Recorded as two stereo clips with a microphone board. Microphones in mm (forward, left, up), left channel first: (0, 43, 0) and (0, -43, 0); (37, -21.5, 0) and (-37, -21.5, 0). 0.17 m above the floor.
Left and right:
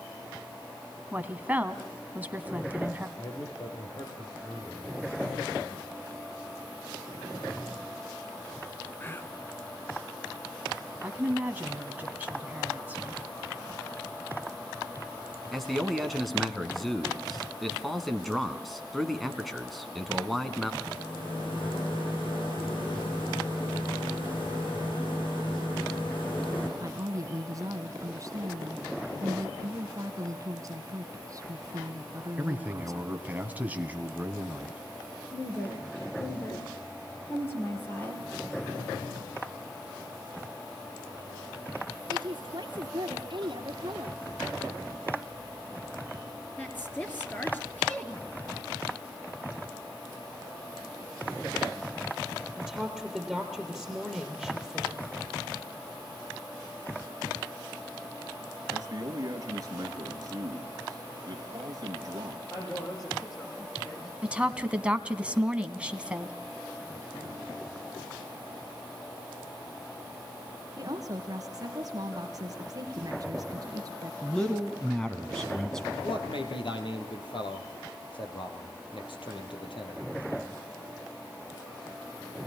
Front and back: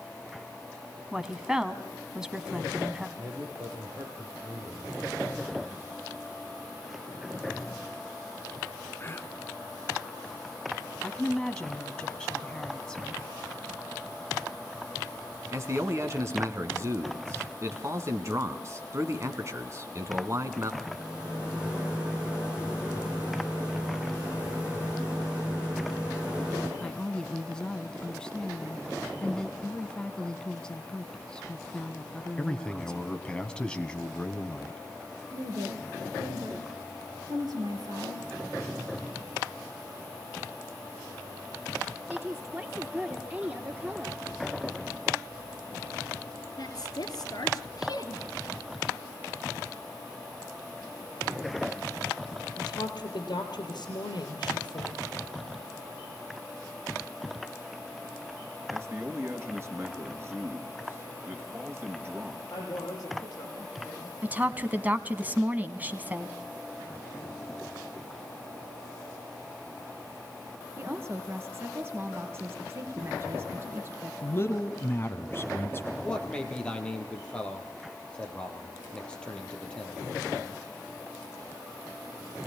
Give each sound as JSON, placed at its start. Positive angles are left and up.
{"t": 1.1, "sound": "a woman speaking", "azimuth_deg": -115, "distance_m": 1.5}
{"t": 3.2, "sound": "a man speaking", "azimuth_deg": 135, "distance_m": 3.5}
{"t": 9.0, "sound": "whispering", "azimuth_deg": 35, "distance_m": 1.8}
{"t": 11.0, "sound": "a woman speaking", "azimuth_deg": -60, "distance_m": 1.0}
{"t": 15.5, "sound": "a man speaking", "azimuth_deg": 180, "distance_m": 1.9}
{"t": 20.8, "sound": "a rattle", "azimuth_deg": 100, "distance_m": 9.5}
{"t": 26.8, "sound": "a woman speaking", "azimuth_deg": -75, "distance_m": 1.3}
{"t": 32.4, "sound": "a man speaking", "azimuth_deg": -55, "distance_m": 1.4}
{"t": 35.3, "sound": "a woman speaking", "azimuth_deg": 150, "distance_m": 4.5}
{"t": 42.1, "sound": "a woman speaking", "azimuth_deg": -120, "distance_m": 3.0}
{"t": 46.6, "sound": "a woman speaking", "azimuth_deg": 20, "distance_m": 4.0}
{"t": 52.6, "sound": "a woman speaking", "azimuth_deg": 10, "distance_m": 3.5}
{"t": 58.7, "sound": "a man speaking", "azimuth_deg": -130, "distance_m": 3.0}
{"t": 62.5, "sound": "a man speaking", "azimuth_deg": 40, "distance_m": 9.0}
{"t": 64.2, "sound": "a woman speaking", "azimuth_deg": -150, "distance_m": 1.1}
{"t": 70.8, "sound": "a woman speaking", "azimuth_deg": -125, "distance_m": 2.5}
{"t": 74.2, "sound": "a man speaking", "azimuth_deg": 15, "distance_m": 1.1}
{"t": 76.0, "sound": "a man speaking", "azimuth_deg": 75, "distance_m": 3.5}